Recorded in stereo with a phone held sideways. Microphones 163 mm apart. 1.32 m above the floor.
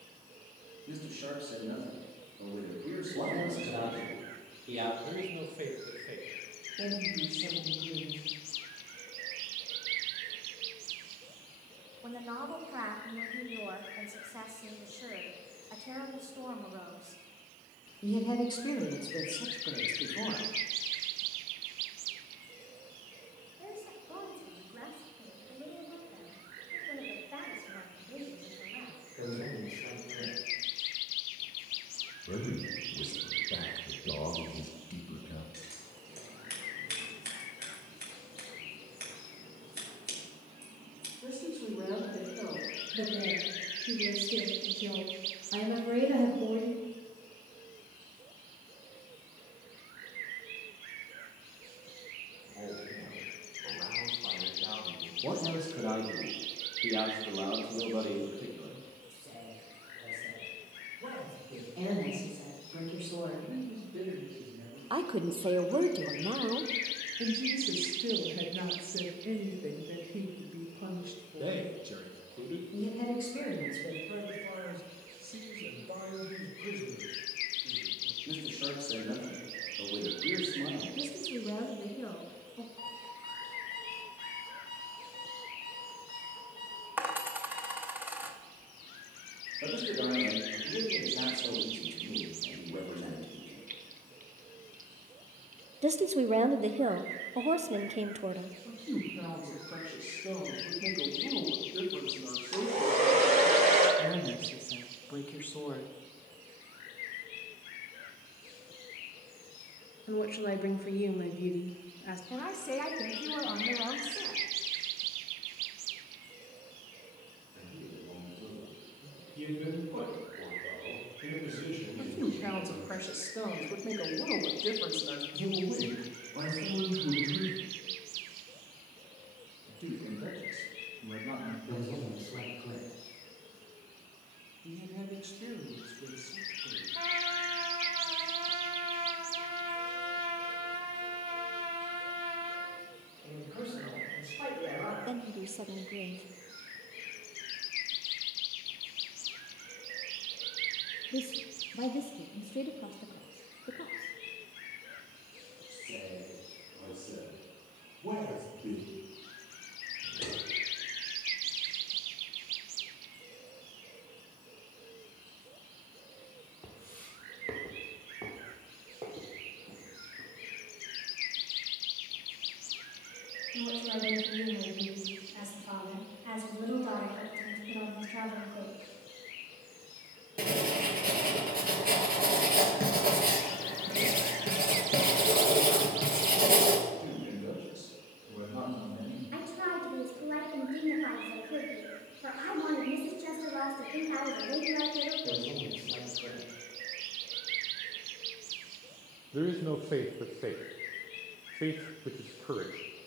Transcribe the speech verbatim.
Mister Sharp said nothing, though it appears one was nothing. Yeah, there is no faith but faith. Then you do seven years. When the novel crack near New York and success seemed assured, a terrible storm arose. He had had experience with such birds before. There's that bronzy grass pig, the way I look at it. It's one of the fattest modifications of the rest. There was only something. Birdie whispered back the dog in his deeper tone. Just as we rounded the hill, but there, he was still Joe. I am afraid I have bored you. What else could I do? He asked aloud to nobody in particular. Say, I said, what else did Annis, he said, break your sword? I couldn't say a word to him now. And Jesus still had not said anything that he would be punished for. They, Jerry concluded. He had had experience with Fred Fires, seized and fired these prisoners. Mister Sharp said nothing, but with a queer smile. Just as we rounded the hill. But Mister Darnley, really is not so easy to move and be represented. Just as we rounded the hill, a horseman came toward us. A few pounds of precious stones would make a world of difference in our safety. Annis, he said, break your sword. And what shall I bring for you, my beauty? Asked When I say I think you are on the wrong scent. He had been put, poor fellow, in a position. A few pounds of precious stones would make a world of difference in our give away by falling to a tree. The Duke and Duchess, who had not been there was only a slight click. He had had experience with such birds. And personal and slightly ironic. Then he suddenly grinned. This, by this gate and straight across the cross. The cross. Say, I said, where's Biddy? And what shall I do for you, my beauty? Asked the father, as his little daughter helped him to put on his traveling cloak. There is no faith but faith. Faith which is courage,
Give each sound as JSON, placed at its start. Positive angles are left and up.
{"t": 0.9, "sound": "a man speaking", "side_deg": -75, "distance_m": 3.0}
{"t": 3.1, "sound": "a man speaking", "side_deg": -50, "distance_m": 3.5}
{"t": 5.0, "sound": "a man speaking", "side_deg": -55, "distance_m": 1.3}
{"t": 6.8, "sound": "a woman speaking", "side_deg": -35, "distance_m": 2.5}
{"t": 12.0, "sound": "a woman speaking", "side_deg": -20, "distance_m": 1.6}
{"t": 18.0, "sound": "a woman speaking", "side_deg": 25, "distance_m": 1.5}
{"t": 23.6, "sound": "a woman speaking", "side_deg": -10, "distance_m": 2.5}
{"t": 29.2, "sound": "a man speaking", "side_deg": -55, "distance_m": 5.0}
{"t": 32.3, "sound": "a man speaking", "side_deg": 50, "distance_m": 1.0}
{"t": 35.5, "sound": "scissors", "side_deg": -80, "distance_m": 3.0}
{"t": 41.2, "sound": "a woman speaking", "side_deg": -10, "distance_m": 3.5}
{"t": 42.9, "sound": "a woman speaking", "side_deg": -60, "distance_m": 2.5}
{"t": 52.4, "sound": "a man speaking", "side_deg": -25, "distance_m": 2.5}
{"t": 55.2, "sound": "a man speaking", "side_deg": -20, "distance_m": 1.3}
{"t": 59.1, "sound": "a man speaking", "side_deg": -50, "distance_m": 4.5}
{"t": 61.8, "sound": "a woman speaking", "side_deg": -50, "distance_m": 4.0}
{"t": 63.4, "sound": "a man speaking", "side_deg": -65, "distance_m": 2.5}
{"t": 64.9, "sound": "a woman speaking", "side_deg": -35, "distance_m": 0.8}
{"t": 67.2, "sound": "a woman speaking", "side_deg": -65, "distance_m": 1.5}
{"t": 71.4, "sound": "a man speaking", "side_deg": -30, "distance_m": 1.6}
{"t": 72.7, "sound": "a woman speaking", "side_deg": 30, "distance_m": 2.5}
{"t": 74.1, "sound": "a man speaking", "side_deg": -70, "distance_m": 1.9}
{"t": 78.2, "sound": "a man speaking", "side_deg": -30, "distance_m": 3.5}
{"t": 81.0, "sound": "a woman speaking", "side_deg": 15, "distance_m": 2.0}
{"t": 82.8, "sound": "an alarm clock", "side_deg": -25, "distance_m": 3.0}
{"t": 87.0, "sound": "a dropped coin", "side_deg": -10, "distance_m": 0.8}
{"t": 89.6, "sound": "a man speaking", "side_deg": -45, "distance_m": 2.5}
{"t": 93.7, "sound": "keys jangling", "side_deg": -55, "distance_m": 0.7}
{"t": 95.8, "sound": "a woman speaking", "side_deg": -45, "distance_m": 0.5}
{"t": 98.7, "sound": "a woman speaking", "side_deg": -10, "distance_m": 1.7}
{"t": 102.5, "sound": "a hair dryer", "side_deg": -50, "distance_m": 2.5}
{"t": 104.0, "sound": "a woman speaking", "side_deg": 10, "distance_m": 1.1}
{"t": 110.1, "sound": "a woman speaking", "side_deg": 70, "distance_m": 0.8}
{"t": 112.3, "sound": "a woman speaking", "side_deg": 0, "distance_m": 1.1}
{"t": 117.5, "sound": "a man speaking", "side_deg": -80, "distance_m": 2.5}
{"t": 119.3, "sound": "a man speaking", "side_deg": -50, "distance_m": 4.5}
{"t": 122.0, "sound": "a woman speaking", "side_deg": 15, "distance_m": 1.6}
{"t": 125.3, "sound": "a man speaking", "side_deg": -65, "distance_m": 2.5}
{"t": 129.7, "sound": "a man speaking", "side_deg": -40, "distance_m": 2.0}
{"t": 131.7, "sound": "a man speaking", "side_deg": 25, "distance_m": 4.5}
{"t": 134.6, "sound": "a woman speaking", "side_deg": -40, "distance_m": 1.4}
{"t": 136.9, "sound": "a trumpet", "side_deg": -35, "distance_m": 1.2}
{"t": 143.2, "sound": "a man speaking", "side_deg": -30, "distance_m": 5.5}
{"t": 145.1, "sound": "a woman speaking", "side_deg": -40, "distance_m": 0.6}
{"t": 151.1, "sound": "a woman speaking", "side_deg": 60, "distance_m": 0.7}
{"t": 155.7, "sound": "a man speaking", "side_deg": -50, "distance_m": 2.5}
{"t": 160.0, "sound": "scissors", "side_deg": -70, "distance_m": 5.0}
{"t": 166.6, "sound": "footsteps", "side_deg": 20, "distance_m": 2.0}
{"t": 173.5, "sound": "a woman speaking", "side_deg": -45, "distance_m": 3.0}
{"t": 180.4, "sound": "writing", "side_deg": -65, "distance_m": 1.8}
{"t": 186.9, "sound": "a man speaking", "side_deg": -45, "distance_m": 4.5}
{"t": 189.3, "sound": "a woman speaking", "side_deg": -65, "distance_m": 2.5}
{"t": 195.2, "sound": "a man speaking", "side_deg": -70, "distance_m": 4.5}
{"t": 199.3, "sound": "a man speaking", "side_deg": -20, "distance_m": 0.6}